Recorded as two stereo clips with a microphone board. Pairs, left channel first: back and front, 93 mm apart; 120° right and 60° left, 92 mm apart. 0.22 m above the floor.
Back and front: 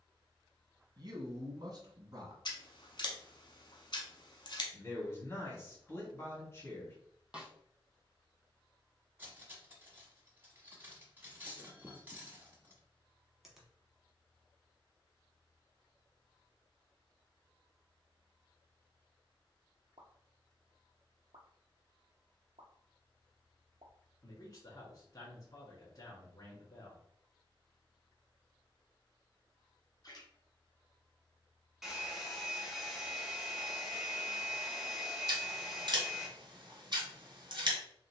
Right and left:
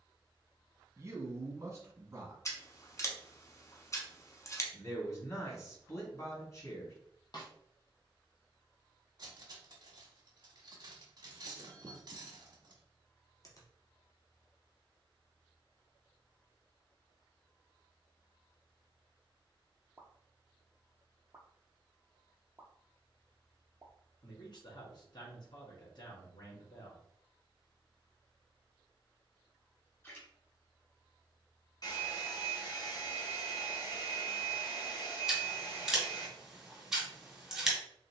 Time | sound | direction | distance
1.0 | a man speaking | 15° left | 1.4 m
2.5 | scissors | 170° right | 0.8 m
4.7 | a man speaking | 145° right | 1.9 m
7.3 | a snare drum | 80° right | 1.2 m
9.2 | cutlery clinking | 60° left | 1.0 m
13.4 | a finger snap | 85° right | 1.1 m
20.0 | a pop | 10° right | 0.9 m
24.2 | a man speaking | 140° right | 1.7 m
30.0 | a splash | 175° right | 1.3 m
31.8 | a hair dryer | 90° right | 1.4 m
35.3 | scissors | 25° right | 2 m